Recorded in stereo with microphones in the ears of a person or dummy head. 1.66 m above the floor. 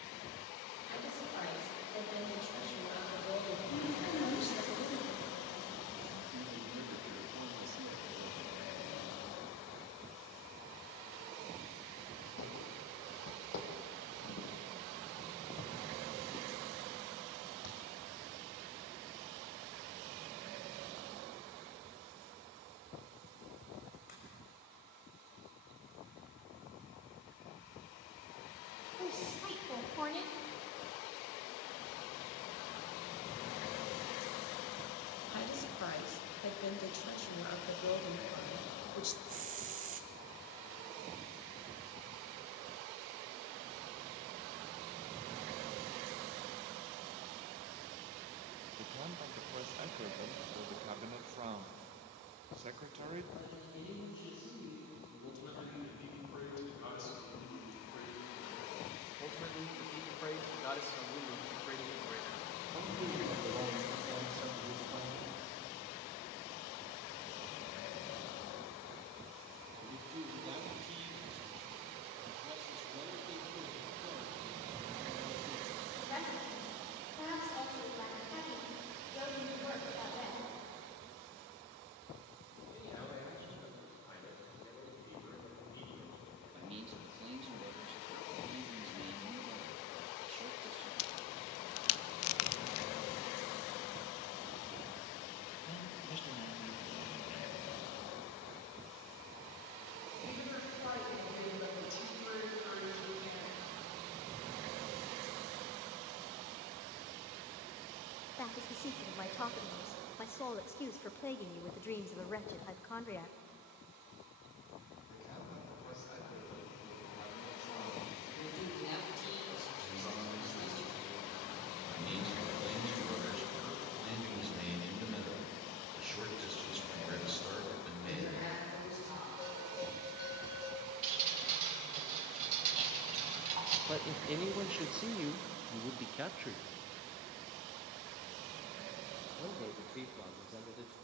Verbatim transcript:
I was surprised that the nutrition of the golden pea had reached that level. Oh, spiteful hornet! I was surprised had been the treasure of the golden pond, which The Count of the Press echoed them, though the cabinet frowned. Secretary? I am beginning to see. Ultimately, the people pray to the goddess of Uru to create the liberator. Ultimately, the people pray to the goddess of Uru to create a liberator. Tell me of the Roman influence of the witch plan. They would do without tea and such things, and dress as well as they could in clothes made out of mermaid wings. Dresses. Perhaps also lack of packing, drove them to work without rest. Anyhow, I actually have enough time to put together a paper about the meteors today. By means of claims and orders, there are paintings made in the area from a short distance. Then Mister Knightley began again. Even our flight won't get enough of temporary courage or panic. That is the secret of my talkativeness, my sole excuse for plaguing you with the dreams of a wretched hypochondriac. The Count of the Press echoed them, though the cabinet frowned. They will do without tea and such things, and dress as well. By means of the claims and orders, there are plantings made in the meadow, a short distance from where the start had been made. They have those tops. But if anyone should see you, you would be captured. One day the tree frog was under the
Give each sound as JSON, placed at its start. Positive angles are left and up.
{"t": 0.9, "sound": "a woman speaking", "side_deg": 55, "distance_m": 6.0}
{"t": 3.7, "sound": "a woman speaking", "side_deg": 75, "distance_m": 3.5}
{"t": 6.3, "sound": "a man speaking", "side_deg": -85, "distance_m": 2.5}
{"t": 12.2, "sound": "footsteps", "side_deg": 70, "distance_m": 4.5}
{"t": 17.6, "sound": "a thud", "side_deg": 60, "distance_m": 3.0}
{"t": 24.1, "sound": "chopping", "side_deg": 55, "distance_m": 6.5}
{"t": 29.0, "sound": "a woman speaking", "side_deg": 5, "distance_m": 3.0}
{"t": 35.3, "sound": "a woman speaking", "side_deg": 85, "distance_m": 2.0}
{"t": 39.3, "sound": "a hiss", "side_deg": -40, "distance_m": 0.6}
{"t": 48.8, "sound": "a man speaking", "side_deg": -35, "distance_m": 1.1}
{"t": 53.3, "sound": "a woman speaking", "side_deg": 65, "distance_m": 7.0}
{"t": 55.2, "sound": "a man speaking", "side_deg": 75, "distance_m": 5.5}
{"t": 59.2, "sound": "a man speaking", "side_deg": 10, "distance_m": 2.0}
{"t": 62.7, "sound": "a man speaking", "side_deg": -20, "distance_m": 3.5}
{"t": 69.7, "sound": "a man speaking", "side_deg": -30, "distance_m": 3.0}
{"t": 76.0, "sound": "a woman speaking", "side_deg": 15, "distance_m": 7.5}
{"t": 82.7, "sound": "a man speaking", "side_deg": 15, "distance_m": 6.5}
{"t": 86.5, "sound": "a man speaking", "side_deg": -35, "distance_m": 2.0}
{"t": 91.0, "sound": "a crack", "side_deg": 85, "distance_m": 0.6}
{"t": 95.7, "sound": "a man speaking", "side_deg": 35, "distance_m": 2.0}
{"t": 100.2, "sound": "a woman speaking", "side_deg": 70, "distance_m": 9.5}
{"t": 108.4, "sound": "a woman speaking", "side_deg": 10, "distance_m": 1.0}
{"t": 115.1, "sound": "a man speaking", "side_deg": 40, "distance_m": 9.5}
{"t": 118.2, "sound": "a man speaking", "side_deg": 80, "distance_m": 6.0}
{"t": 119.7, "sound": "a man speaking", "side_deg": 15, "distance_m": 8.5}
{"t": 121.9, "sound": "a man speaking", "side_deg": 0, "distance_m": 4.5}
{"t": 128.0, "sound": "a man speaking", "side_deg": 85, "distance_m": 6.0}
{"t": 129.4, "sound": "a bell", "side_deg": 15, "distance_m": 4.5}
{"t": 131.0, "sound": "dripping", "side_deg": -40, "distance_m": 3.5}
{"t": 133.9, "sound": "a woman speaking", "side_deg": -5, "distance_m": 0.8}
{"t": 139.4, "sound": "a man speaking", "side_deg": -5, "distance_m": 1.1}